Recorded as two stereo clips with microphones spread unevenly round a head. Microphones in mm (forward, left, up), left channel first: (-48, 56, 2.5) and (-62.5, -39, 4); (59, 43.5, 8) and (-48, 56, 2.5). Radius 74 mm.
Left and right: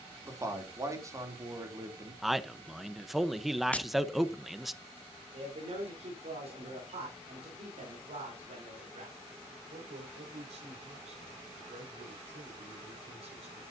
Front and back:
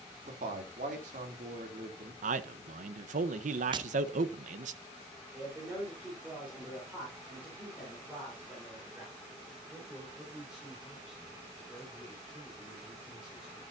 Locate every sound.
0.2 s a man speaking: 155° right, 3 m
2.2 s a man speaking: 175° left, 1.1 m
3.7 s tapping: 150° left, 0.6 m
5.3 s a man speaking: 110° right, 4.5 m
9.7 s a man speaking: 100° right, 5 m